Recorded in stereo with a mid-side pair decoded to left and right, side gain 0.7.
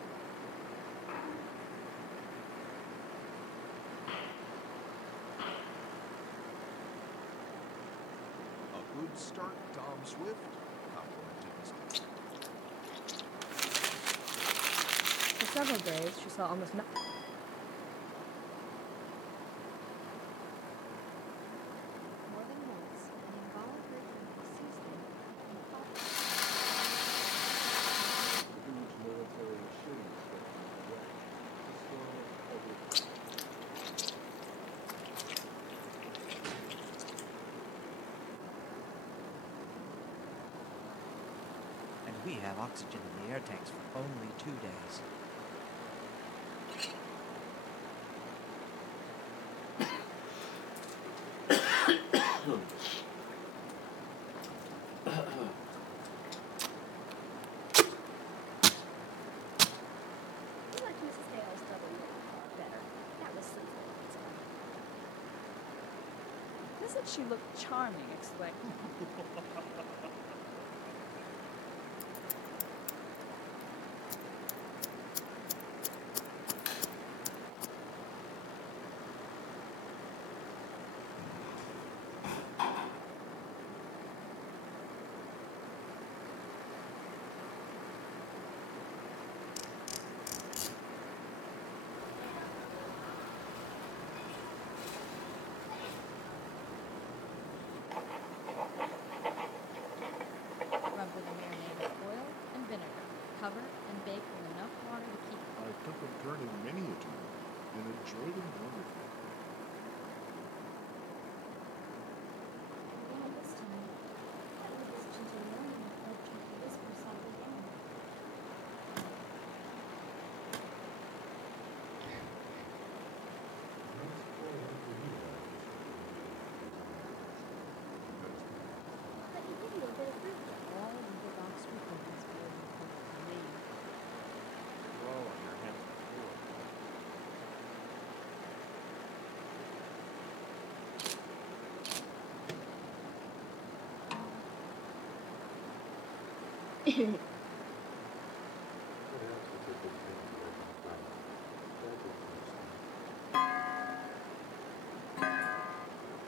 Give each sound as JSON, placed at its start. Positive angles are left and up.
{"t": 1.1, "sound": "a clunk", "azimuth_deg": 55, "distance_m": 4.5}
{"t": 4.1, "sound": "a gunshot", "azimuth_deg": 70, "distance_m": 7.0}
{"t": 8.7, "sound": "a man speaking", "azimuth_deg": 5, "distance_m": 1.3}
{"t": 11.9, "sound": "chewing", "azimuth_deg": 40, "distance_m": 0.7}
{"t": 13.4, "sound": "crumpling", "azimuth_deg": -25, "distance_m": 0.6}
{"t": 15.4, "sound": "a woman speaking", "azimuth_deg": -25, "distance_m": 0.7}
{"t": 16.9, "sound": "a piano", "azimuth_deg": 15, "distance_m": 2.0}
{"t": 22.3, "sound": "a woman speaking", "azimuth_deg": -70, "distance_m": 1.0}
{"t": 25.9, "sound": "sawing", "azimuth_deg": 40, "distance_m": 2.5}
{"t": 28.5, "sound": "a man speaking", "azimuth_deg": -60, "distance_m": 2.5}
{"t": 32.9, "sound": "chewing", "azimuth_deg": 50, "distance_m": 1.5}
{"t": 36.4, "sound": "a gunshot", "azimuth_deg": -45, "distance_m": 1.5}
{"t": 42.1, "sound": "a man speaking", "azimuth_deg": 0, "distance_m": 0.5}
{"t": 46.7, "sound": "a clink", "azimuth_deg": 0, "distance_m": 1.9}
{"t": 49.8, "sound": "a cough", "azimuth_deg": 55, "distance_m": 0.6}
{"t": 56.6, "sound": "tape being pulled", "azimuth_deg": -50, "distance_m": 1.4}
{"t": 60.7, "sound": "a woman speaking", "azimuth_deg": -70, "distance_m": 1.9}
{"t": 66.8, "sound": "a woman speaking", "azimuth_deg": 60, "distance_m": 0.5}
{"t": 68.6, "sound": "laughter", "azimuth_deg": -10, "distance_m": 1.7}
{"t": 72.0, "sound": "scissors", "azimuth_deg": 45, "distance_m": 0.7}
{"t": 76.7, "sound": "a clap", "azimuth_deg": 60, "distance_m": 5.0}
{"t": 81.2, "sound": "a drawer", "azimuth_deg": 70, "distance_m": 6.5}
{"t": 89.6, "sound": "cutlery clinking", "azimuth_deg": 60, "distance_m": 3.5}
{"t": 91.9, "sound": "a sneeze", "azimuth_deg": 70, "distance_m": 6.5}
{"t": 97.9, "sound": "writing", "azimuth_deg": -10, "distance_m": 0.9}
{"t": 100.9, "sound": "a woman speaking", "azimuth_deg": 30, "distance_m": 1.3}
{"t": 105.6, "sound": "a man speaking", "azimuth_deg": -15, "distance_m": 1.8}
{"t": 112.9, "sound": "a woman speaking", "azimuth_deg": -70, "distance_m": 7.0}
{"t": 119.0, "sound": "a thud", "azimuth_deg": -65, "distance_m": 5.0}
{"t": 121.8, "sound": "whispering", "azimuth_deg": -55, "distance_m": 4.0}
{"t": 123.8, "sound": "a man speaking", "azimuth_deg": -65, "distance_m": 6.0}
{"t": 129.3, "sound": "a woman speaking", "azimuth_deg": -50, "distance_m": 1.1}
{"t": 130.7, "sound": "a woman speaking", "azimuth_deg": 60, "distance_m": 1.1}
{"t": 134.8, "sound": "a man speaking", "azimuth_deg": -50, "distance_m": 0.7}
{"t": 141.0, "sound": "a camera shutter", "azimuth_deg": -65, "distance_m": 1.9}
{"t": 142.5, "sound": "a microwave", "azimuth_deg": -10, "distance_m": 1.4}
{"t": 144.1, "sound": "a snare drum", "azimuth_deg": 35, "distance_m": 1.5}
{"t": 146.9, "sound": "laughter", "azimuth_deg": -5, "distance_m": 0.8}
{"t": 149.1, "sound": "a man speaking", "azimuth_deg": 60, "distance_m": 4.0}
{"t": 153.3, "sound": "a clunk", "azimuth_deg": 55, "distance_m": 1.5}